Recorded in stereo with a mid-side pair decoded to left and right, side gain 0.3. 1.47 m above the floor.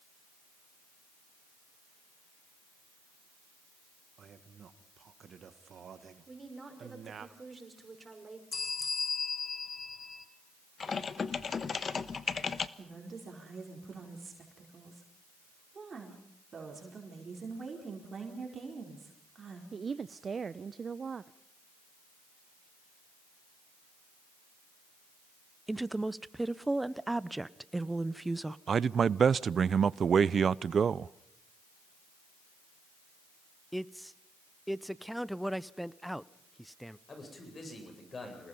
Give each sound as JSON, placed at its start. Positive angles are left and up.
{"t": 4.2, "sound": "a man speaking", "azimuth_deg": -70, "distance_m": 1.6}
{"t": 6.3, "sound": "a woman speaking", "azimuth_deg": -40, "distance_m": 6.0}
{"t": 8.5, "sound": "a bell", "azimuth_deg": 40, "distance_m": 4.5}
{"t": 10.8, "sound": "typing on a keyboard", "azimuth_deg": 60, "distance_m": 1.1}
{"t": 12.8, "sound": "a woman speaking", "azimuth_deg": -55, "distance_m": 4.5}
{"t": 19.7, "sound": "a woman speaking", "azimuth_deg": -50, "distance_m": 0.7}
{"t": 25.7, "sound": "a woman speaking", "azimuth_deg": -15, "distance_m": 0.9}
{"t": 28.7, "sound": "a man speaking", "azimuth_deg": -60, "distance_m": 0.5}
{"t": 33.7, "sound": "a man speaking", "azimuth_deg": 0, "distance_m": 0.8}
{"t": 37.1, "sound": "a man speaking", "azimuth_deg": 50, "distance_m": 8.0}